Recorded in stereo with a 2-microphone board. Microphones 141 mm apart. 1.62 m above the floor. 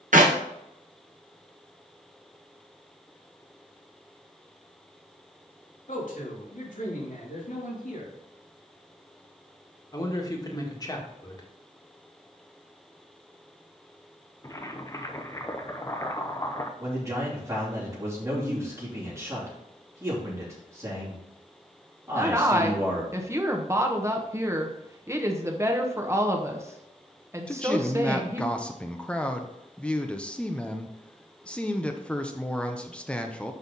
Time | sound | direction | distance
0.1 | a clap | 70° right (ahead or behind) | 1.2 m
5.9 | a man speaking | 65° left (ahead or behind) | 3 m
9.9 | a man speaking | 25° left (ahead or behind) | 1.5 m
14.4 | boiling | 20° left (ahead or behind) | 0.7 m
16.8 | a man speaking | 20° right (ahead or behind) | 3 m
22.1 | a woman speaking | 20° right (ahead or behind) | 1.0 m
27.5 | a man speaking | 5° left (ahead or behind) | 0.7 m